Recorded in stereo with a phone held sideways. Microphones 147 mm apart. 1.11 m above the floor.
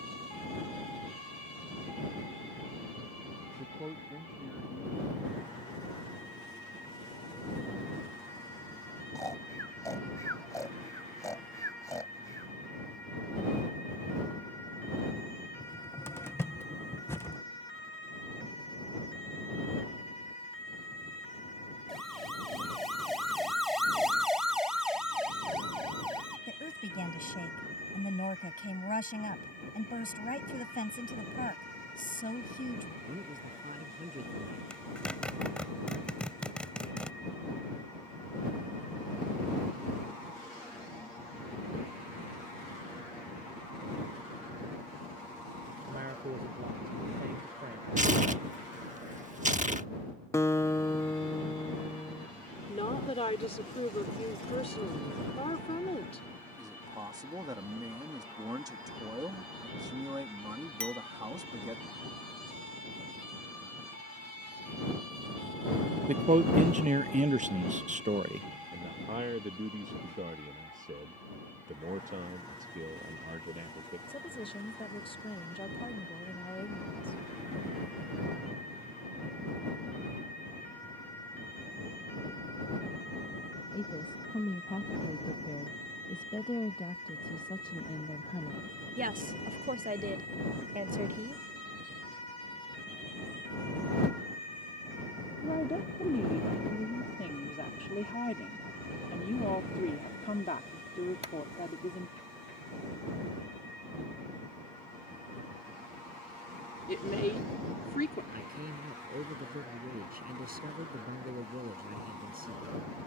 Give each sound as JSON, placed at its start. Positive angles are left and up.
{"t": 3.6, "sound": "a man speaking", "side_deg": -25}
{"t": 9.2, "sound": "snoring", "side_deg": 20}
{"t": 15.6, "sound": "a cupboard door", "side_deg": 15}
{"t": 21.9, "sound": "a siren", "side_deg": 5}
{"t": 26.5, "sound": "a woman speaking", "side_deg": 65}
{"t": 33.0, "sound": "a man speaking", "side_deg": -65}
{"t": 34.7, "sound": "a zipper", "side_deg": 5}
{"t": 45.9, "sound": "a man speaking", "side_deg": -80}
{"t": 48.0, "sound": "tearing paper", "side_deg": -55}
{"t": 50.3, "sound": "a guitar", "side_deg": 20}
{"t": 52.7, "sound": "a woman speaking", "side_deg": 45}
{"t": 56.6, "sound": "a man speaking", "side_deg": -25}
{"t": 60.8, "sound": "a clink", "side_deg": 5}
{"t": 66.1, "sound": "a man speaking", "side_deg": -55}
{"t": 68.7, "sound": "a man speaking", "side_deg": -65}
{"t": 74.1, "sound": "a woman speaking", "side_deg": 35}
{"t": 83.7, "sound": "a woman speaking", "side_deg": 30}
{"t": 89.0, "sound": "a woman speaking", "side_deg": -65}
{"t": 95.4, "sound": "a woman speaking", "side_deg": 60}
{"t": 101.2, "sound": "a clap", "side_deg": -45}
{"t": 106.9, "sound": "a woman speaking", "side_deg": 80}
{"t": 108.3, "sound": "a man speaking", "side_deg": -75}